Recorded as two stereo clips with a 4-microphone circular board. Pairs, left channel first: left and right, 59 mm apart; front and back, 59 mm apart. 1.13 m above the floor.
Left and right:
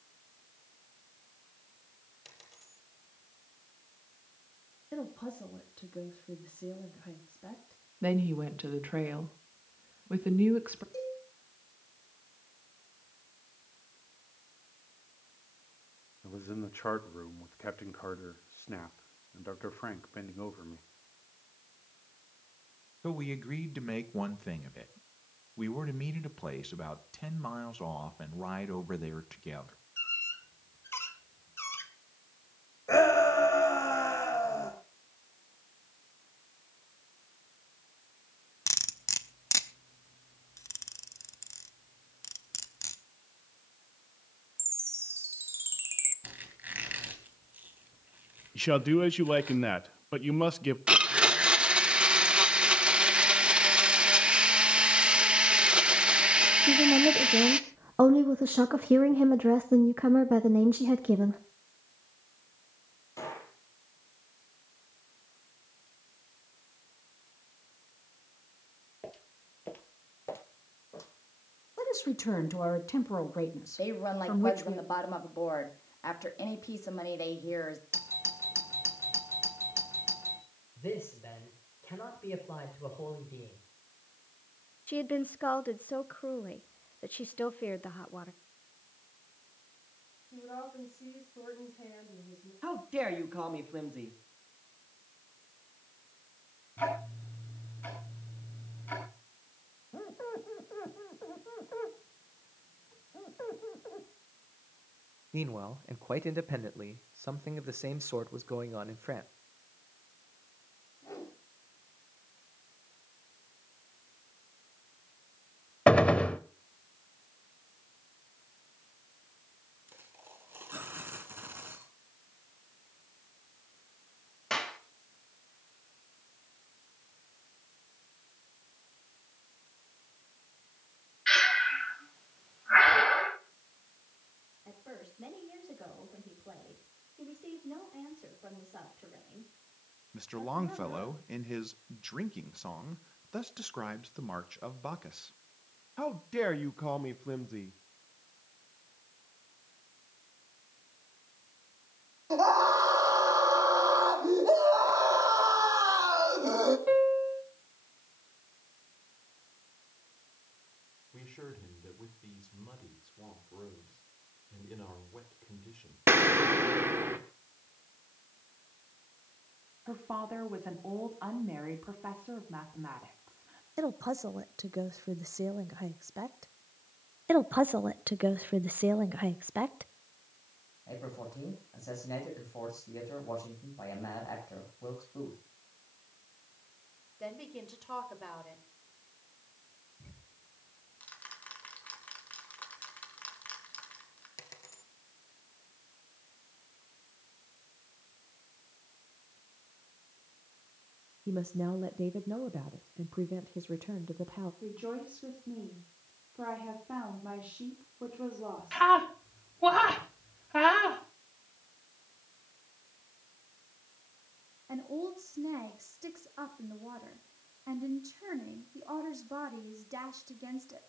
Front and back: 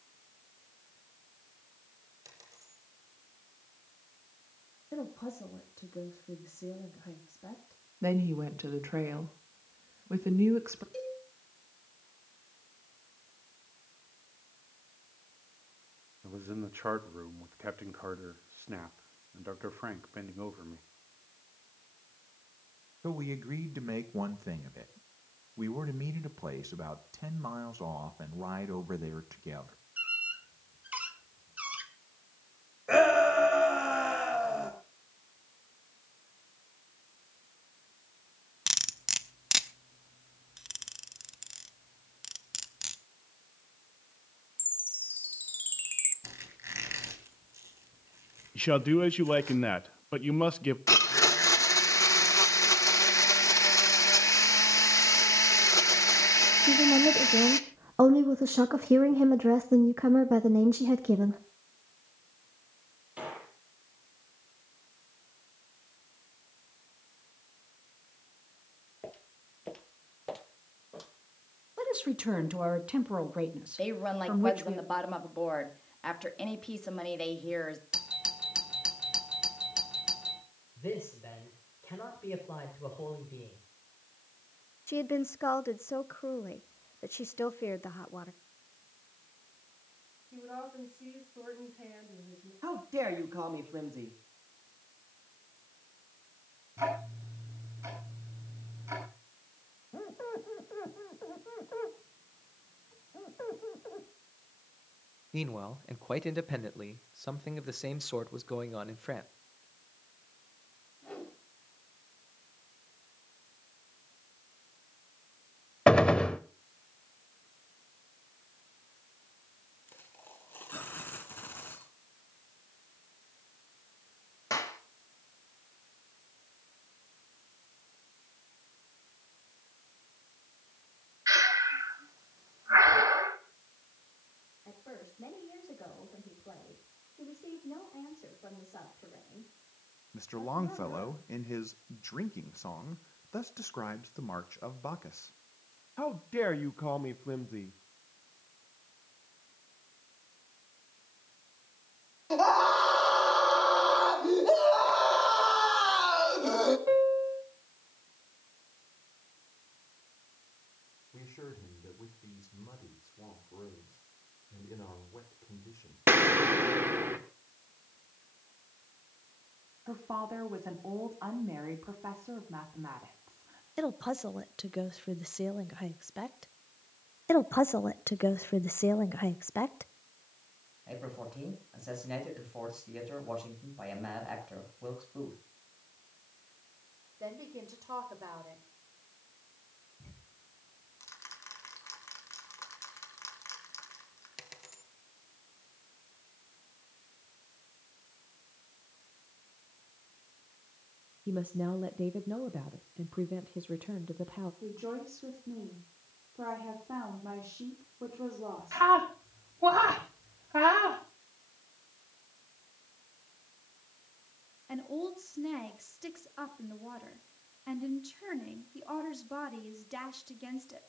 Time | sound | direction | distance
2.2 | a dropped coin | straight behind | 8 m
4.9 | a woman speaking | 25° left | 2.5 m
8.0 | a woman speaking | 150° right | 1.7 m
10.9 | a cowbell | 85° left | 7.5 m
16.2 | a man speaking | 135° left | 1.1 m
23.0 | a man speaking | 170° left | 1.2 m
30.0 | a squeak | 120° left | 1.3 m
32.9 | a shout | 105° left | 4.5 m
38.7 | cutlery clinking | 100° left | 0.8 m
44.6 | a chime | 50° right | 0.9 m
46.2 | a squeak | 150° right | 3 m
48.5 | a man speaking | 15° left | 0.6 m
50.9 | a blender | 20° right | 1.0 m
56.6 | a woman speaking | 145° right | 1.1 m
63.2 | a gunshot | 115° left | 9 m
69.0 | footsteps | 5° left | 1.2 m
71.8 | a woman speaking | 110° left | 1.8 m
73.8 | a woman speaking | 80° left | 2.5 m
77.9 | a doorbell | 110° right | 1.5 m
80.8 | a man speaking | 45° left | 5 m
84.9 | a woman speaking | 35° left | 0.6 m
90.3 | a woman speaking | 110° left | 8.5 m
92.6 | a man speaking | 160° right | 2 m
96.8 | ticking | 145° left | 9.5 m
99.9 | a squeak | 45° left | 1.0 m
105.3 | a man speaking | 95° right | 0.8 m
111.0 | a whoosh | 75° left | 4.5 m
115.9 | a gunshot | 50° left | 0.9 m
119.9 | a dropped coin | 45° right | 2 m
124.5 | a clap | 10° left | 2.0 m
131.3 | breathing | 170° left | 0.8 m
134.7 | a woman speaking | 15° right | 5 m
140.1 | a man speaking | 10° right | 1.0 m
146.0 | a man speaking | 15° left | 0.7 m
152.3 | a scream | 85° right | 2.5 m
156.9 | a piano | 150° right | 3 m
161.1 | a man speaking | 15° left | 4 m
166.1 | an explosion | 135° right | 1.7 m
169.9 | a woman speaking | 145° right | 2.5 m
173.8 | a woman speaking | 100° right | 0.7 m
177.3 | a woman speaking | 40° right | 0.6 m
180.9 | a man speaking | 100° left | 7.5 m
187.2 | a woman speaking | 175° left | 4 m
190.0 | ticking | 30° left | 3.5 m
194.4 | a dropped coin | 95° left | 2.5 m
201.3 | a woman speaking | 125° right | 0.8 m
204.6 | a woman speaking | 155° right | 3.5 m
208.7 | a scream | straight behind | 3 m
214.7 | a woman speaking | 90° right | 2.5 m